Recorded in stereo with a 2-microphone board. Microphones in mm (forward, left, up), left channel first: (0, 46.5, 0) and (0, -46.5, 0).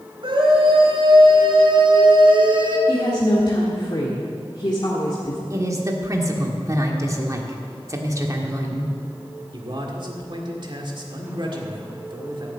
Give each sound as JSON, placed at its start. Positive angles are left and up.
{"t": 0.2, "sound": "a scream", "side_deg": -60, "distance_m": 2.5}
{"t": 2.9, "sound": "a woman speaking", "side_deg": 50, "distance_m": 1.7}
{"t": 5.5, "sound": "a woman speaking", "side_deg": -35, "distance_m": 1.5}
{"t": 9.5, "sound": "a man speaking", "side_deg": -50, "distance_m": 1.7}